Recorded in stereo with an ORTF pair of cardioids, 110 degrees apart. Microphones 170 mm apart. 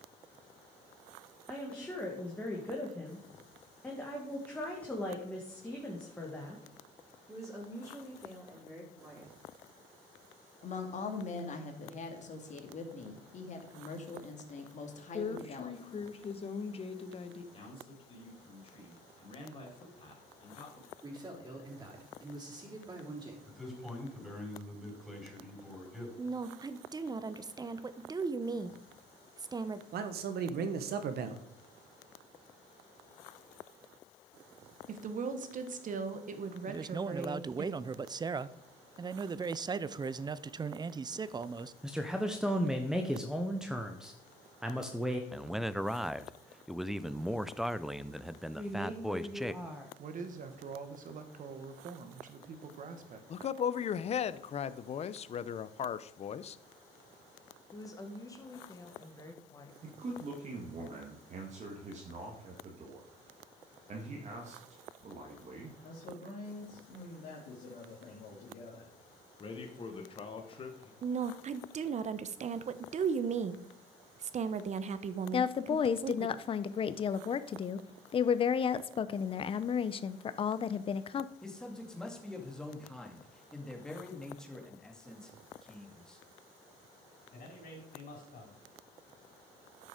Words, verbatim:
I am sure it was very good of him, and I will try to like Miss Stevens for that. He was unusually pale and very quiet. Among all the men I have had associated with me, he had a commercial instinct most highly developed. Proved his own jaded idea. Down slipped the youth from the tree and ran by a footpath and hopped. He fell ill and died, and was succeeded by one Jane. At this point, the bearing of the mid-glacier he bore a gift. No, I do not understand. What do you mean? Stammered. Why don't somebody ring the supper bell? If the world stood still, it would retrograde. There's no one allowed to wait on her but Sarah, and I know the very sight of her is enough to turn Auntie sick almost. Mister Heatherstone may make his own terms. I must wait. And when it arrived, it was even more startling than had been the fat boy's chick. What is, after all, this electoral reform which the people grasp at? Look up over your head, cried the voice, rather a harsh voice. He was unusually pale and very quiet. A good-looking woman answered his knock at the door, and he asked politely, "As for brains, that is another thing altogether." Ready for the trial trip? No, I do not understand. What do you mean? Stammered the unhappy woman. Now, if the boys did not find a great deal of work to do, they were very outspoken in their admiration for all that had been accomplished. His subjects must be of his own kind, in their very nature and essence, kings. At any rate, they must come.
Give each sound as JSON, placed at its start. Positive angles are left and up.
{"t": 1.5, "sound": "a woman speaking", "azimuth_deg": 10, "distance_m": 2.0}
{"t": 7.3, "sound": "a woman speaking", "azimuth_deg": -20, "distance_m": 4.0}
{"t": 10.6, "sound": "a woman speaking", "azimuth_deg": 45, "distance_m": 2.0}
{"t": 15.1, "sound": "a woman speaking", "azimuth_deg": 35, "distance_m": 1.3}
{"t": 17.5, "sound": "a man speaking", "azimuth_deg": 30, "distance_m": 4.0}
{"t": 21.0, "sound": "a man speaking", "azimuth_deg": -25, "distance_m": 4.0}
{"t": 23.5, "sound": "a man speaking", "azimuth_deg": 0, "distance_m": 5.0}
{"t": 26.2, "sound": "a woman speaking", "azimuth_deg": -25, "distance_m": 0.8}
{"t": 29.9, "sound": "a man speaking", "azimuth_deg": -70, "distance_m": 1.4}
{"t": 34.9, "sound": "a woman speaking", "azimuth_deg": -50, "distance_m": 1.4}
{"t": 36.6, "sound": "a man speaking", "azimuth_deg": -25, "distance_m": 0.5}
{"t": 41.8, "sound": "a man speaking", "azimuth_deg": -5, "distance_m": 0.9}
{"t": 45.3, "sound": "a man speaking", "azimuth_deg": 0, "distance_m": 0.6}
{"t": 48.5, "sound": "a woman speaking", "azimuth_deg": -5, "distance_m": 1.1}
{"t": 50.0, "sound": "a man speaking", "azimuth_deg": -50, "distance_m": 1.5}
{"t": 53.3, "sound": "a man speaking", "azimuth_deg": 40, "distance_m": 0.6}
{"t": 57.7, "sound": "a woman speaking", "azimuth_deg": 20, "distance_m": 1.9}
{"t": 59.8, "sound": "a man speaking", "azimuth_deg": -40, "distance_m": 1.8}
{"t": 65.8, "sound": "a man speaking", "azimuth_deg": 65, "distance_m": 3.0}
{"t": 69.4, "sound": "a man speaking", "azimuth_deg": 30, "distance_m": 1.4}
{"t": 71.0, "sound": "a woman speaking", "azimuth_deg": -45, "distance_m": 0.9}
{"t": 75.3, "sound": "a woman speaking", "azimuth_deg": 35, "distance_m": 0.5}
{"t": 81.4, "sound": "a man speaking", "azimuth_deg": 5, "distance_m": 2.0}
{"t": 87.3, "sound": "a man speaking", "azimuth_deg": 55, "distance_m": 5.0}